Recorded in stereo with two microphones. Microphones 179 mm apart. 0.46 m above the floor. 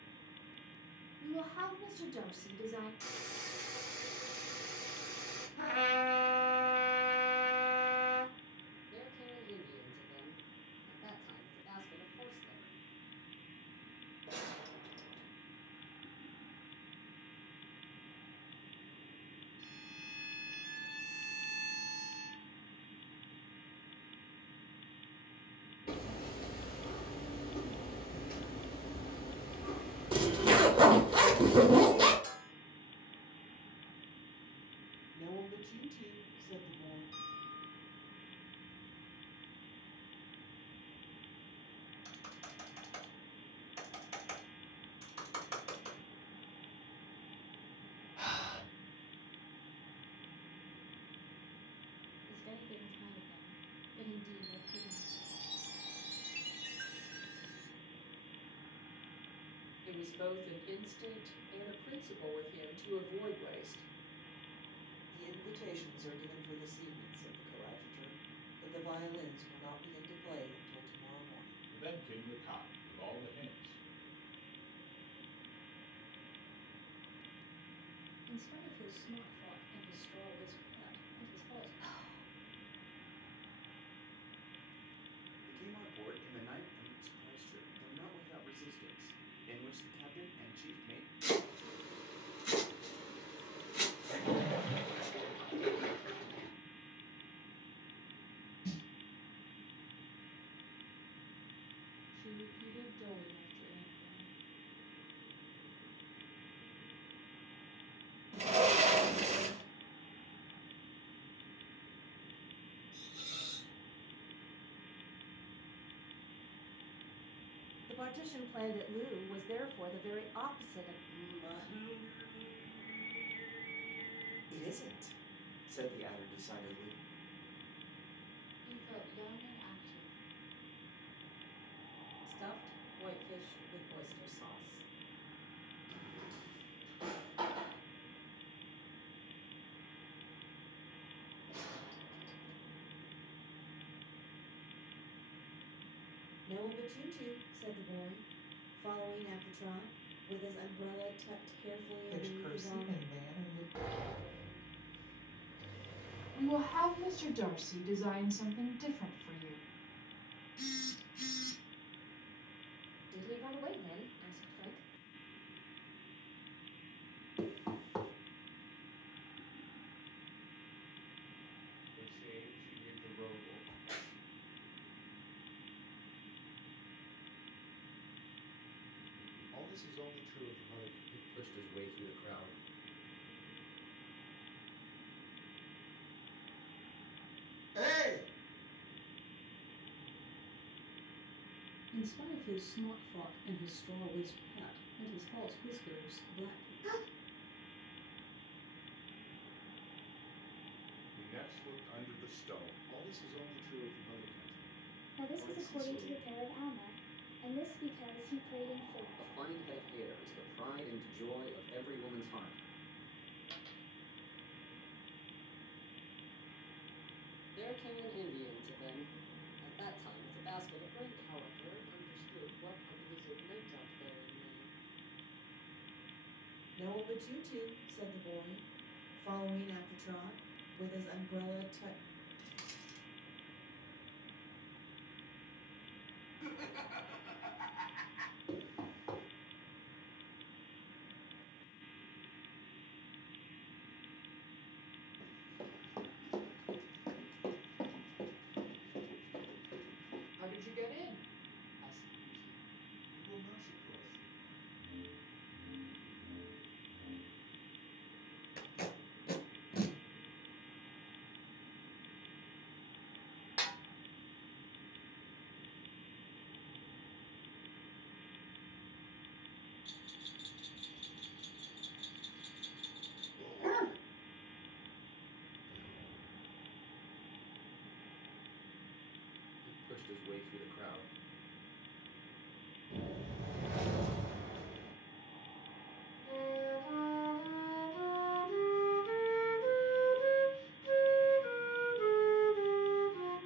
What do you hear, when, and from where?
1.2 s a woman speaking: 25° right (ahead or behind), 1.2 m
3.0 s a buzzer: 60° left (ahead or behind), 2.5 m
5.6 s a trumpet: 60° left (ahead or behind), 0.6 m
8.9 s a man speaking: 35° left (ahead or behind), 1.9 m
14.3 s a gunshot: 70° right (ahead or behind), 0.8 m
19.6 s a violin: 45° left (ahead or behind), 2 m
25.9 s hammering: 50° left (ahead or behind), 0.9 m
30.1 s a zipper: 25° right (ahead or behind), 0.8 m
32.2 s dishes clattering: 40° right (ahead or behind), 1.0 m
35.1 s a woman speaking: 45° left (ahead or behind), 1.3 m
37.1 s a piano: 50° left (ahead or behind), 2.0 m
42.0 s typing on a keyboard: 30° right (ahead or behind), 1.8 m
48.2 s breathing: 5° right (ahead or behind), 1.1 m
52.3 s a woman speaking: 15° left (ahead or behind), 1.1 m
54.4 s a chime: 10° right (ahead or behind), 0.8 m
59.9 s a woman speaking: 55° left (ahead or behind), 2.5 m
65.1 s a woman speaking: 55° left (ahead or behind), 2.5 m
71.7 s a man speaking: 45° left (ahead or behind), 2 m
78.3 s a woman speaking: 55° left (ahead or behind), 2 m
81.8 s whispering: 55° left (ahead or behind), 1.5 m
85.5 s a man speaking: 10° right (ahead or behind), 0.9 m
91.2 s chopping: 65° left (ahead or behind), 2.0 m
94.1 s a splash: 25° left (ahead or behind), 2.5 m
98.7 s a snare drum: 55° left (ahead or behind), 0.8 m
102.1 s a woman speaking: 40° right (ahead or behind), 1.0 m
108.3 s a sliding door: 35° right (ahead or behind), 0.5 m
112.9 s a hiss: 45° right (ahead or behind), 1.5 m
117.9 s a woman speaking: 10° right (ahead or behind), 0.7 m
121.1 s singing: 20° left (ahead or behind), 0.8 m
124.5 s a man speaking: 15° left (ahead or behind), 1.2 m
128.6 s a woman speaking: 50° left (ahead or behind), 2.5 m
132.3 s a woman speaking: 40° right (ahead or behind), 1.1 m
135.9 s a drawer: 25° right (ahead or behind), 0.7 m
141.5 s a gunshot: 10° right (ahead or behind), 1.6 m
146.5 s a woman speaking: 30° right (ahead or behind), 1.9 m
152.1 s a woman speaking: 35° left (ahead or behind), 2 m
153.8 s a sliding door: 10° right (ahead or behind), 1.0 m
156.3 s a woman speaking: 5° left (ahead or behind), 1.6 m
160.6 s a phone buzzing: 50° left (ahead or behind), 0.5 m
163.1 s a woman speaking: 25° right (ahead or behind), 1.2 m
167.4 s knocking: centre (ahead or behind), 0.6 m
171.9 s a man speaking: 40° right (ahead or behind), 1.6 m
173.7 s a crack: 35° left (ahead or behind), 1.8 m
179.5 s a man speaking: 20° left (ahead or behind), 1.0 m
181.1 s a man speaking: 40° left (ahead or behind), 1.8 m
187.8 s a shout: 35° right (ahead or behind), 0.9 m
191.9 s a woman speaking: 35° left (ahead or behind), 2.5 m
196.8 s a gasp: 45° right (ahead or behind), 1.2 m
201.2 s a man speaking: 15° right (ahead or behind), 0.8 m
202.9 s a man speaking: 45° left (ahead or behind), 2.5 m
205.2 s a woman speaking: 30° left (ahead or behind), 0.8 m
209.2 s a man speaking: 20° left (ahead or behind), 1.1 m
213.5 s a dropped coin: 30° right (ahead or behind), 0.9 m
217.6 s a man speaking: 30° left (ahead or behind), 0.8 m
220.9 s a woman speaking: 25° left (ahead or behind), 0.8 m
226.8 s a woman speaking: 40° right (ahead or behind), 1.6 m
232.1 s a crack: 40° right (ahead or behind), 1.6 m
236.4 s laughter: 60° left (ahead or behind), 2 m
238.5 s knocking: 5° right (ahead or behind), 0.9 m
245.2 s running footsteps: 40° right (ahead or behind), 1.0 m; by 250.3 s 60° left (ahead or behind), 2.5 m
250.4 s a woman speaking: 35° right (ahead or behind), 1.2 m
253.2 s a man speaking: 35° left (ahead or behind), 1.5 m
254.8 s a whoosh: 60° right (ahead or behind), 0.7 m
258.6 s tape being pulled: 55° left (ahead or behind), 0.6 m
263.6 s a snare drum: 10° right (ahead or behind), 1.0 m
269.9 s a bell: 70° left (ahead or behind), 0.7 m
273.4 s a dog barking: 50° left (ahead or behind), 1.0 m
275.7 s an explosion: 60° left (ahead or behind), 2 m
279.6 s a man speaking: 25° right (ahead or behind), 0.9 m
282.9 s a whoosh: 75° right (ahead or behind), 1.2 m
286.2 s a flute: 30° left (ahead or behind), 2.5 m